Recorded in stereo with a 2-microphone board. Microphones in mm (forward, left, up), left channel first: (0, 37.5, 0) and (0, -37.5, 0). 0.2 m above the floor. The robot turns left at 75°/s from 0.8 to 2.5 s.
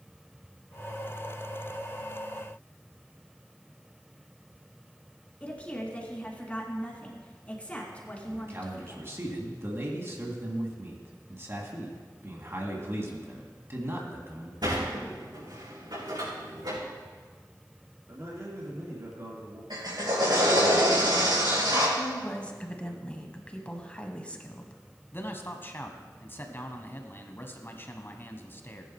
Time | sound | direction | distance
5.4 | a woman speaking | 20° left (ahead or behind) | 2.5 m
8.3 | a man speaking | 35° right (ahead or behind) | 2.0 m
14.6 | a sliding door | 80° right | 5.5 m
18.1 | a man speaking | 45° right (ahead or behind) | 3 m
19.7 | a drill | 70° right (ahead or behind) | 3.5 m
22.0 | a woman speaking | 15° left (ahead or behind) | 1.1 m
25.1 | a man speaking | 30° left (ahead or behind) | 1.1 m